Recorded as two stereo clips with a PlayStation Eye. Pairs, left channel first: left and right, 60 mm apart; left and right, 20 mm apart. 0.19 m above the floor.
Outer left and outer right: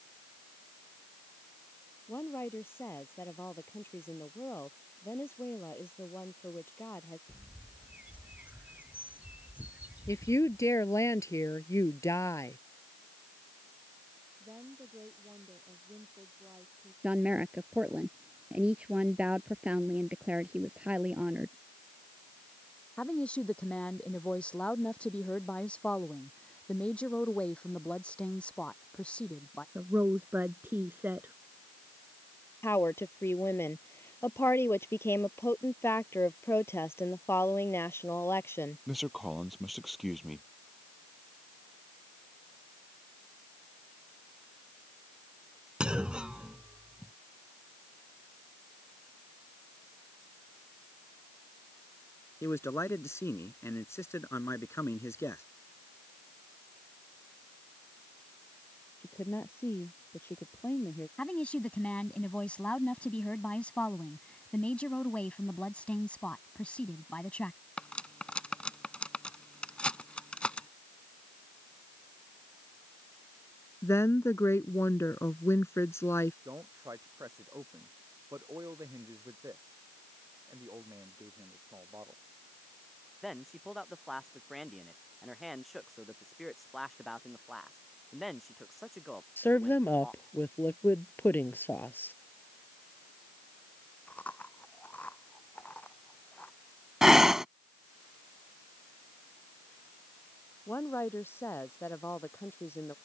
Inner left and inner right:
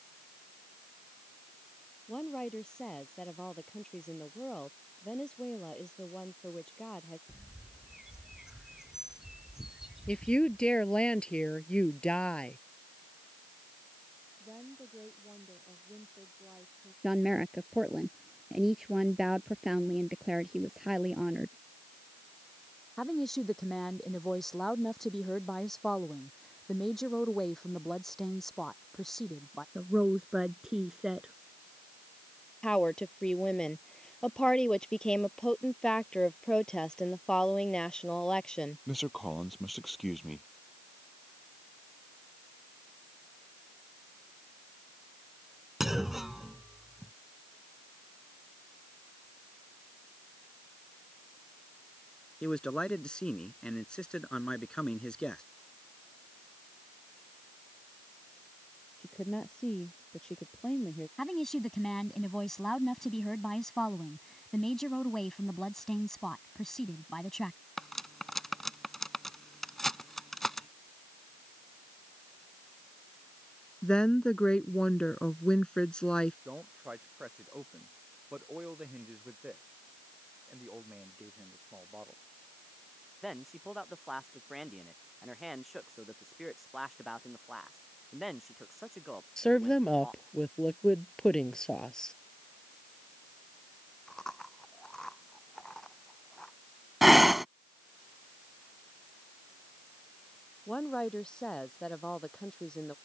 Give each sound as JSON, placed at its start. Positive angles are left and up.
{"t": 2.1, "sound": "a woman speaking", "side_deg": 45}
{"t": 7.3, "sound": "a bird", "side_deg": -30}
{"t": 10.1, "sound": "a woman speaking", "side_deg": 65}
{"t": 14.4, "sound": "a woman speaking", "side_deg": -45}
{"t": 17.0, "sound": "a woman speaking", "side_deg": -20}
{"t": 23.0, "sound": "a woman speaking", "side_deg": 20}
{"t": 29.8, "sound": "a woman speaking", "side_deg": -35}
{"t": 32.6, "sound": "a woman speaking", "side_deg": 50}
{"t": 38.9, "sound": "a man speaking", "side_deg": 0}
{"t": 45.8, "sound": "a clunk", "side_deg": -20}
{"t": 52.4, "sound": "a man speaking", "side_deg": 55}
{"t": 59.0, "sound": "a woman speaking", "side_deg": 40}
{"t": 61.2, "sound": "a woman speaking", "side_deg": 25}
{"t": 67.8, "sound": "cutlery clinking", "side_deg": 20}
{"t": 73.8, "sound": "a woman speaking", "side_deg": 55}
{"t": 76.5, "sound": "a man speaking", "side_deg": -80}
{"t": 83.2, "sound": "a man speaking", "side_deg": 0}
{"t": 89.4, "sound": "a woman speaking", "side_deg": 35}
{"t": 94.1, "sound": "chewing", "side_deg": 30}
{"t": 97.0, "sound": "breathing", "side_deg": -10}
{"t": 100.7, "sound": "a woman speaking", "side_deg": 45}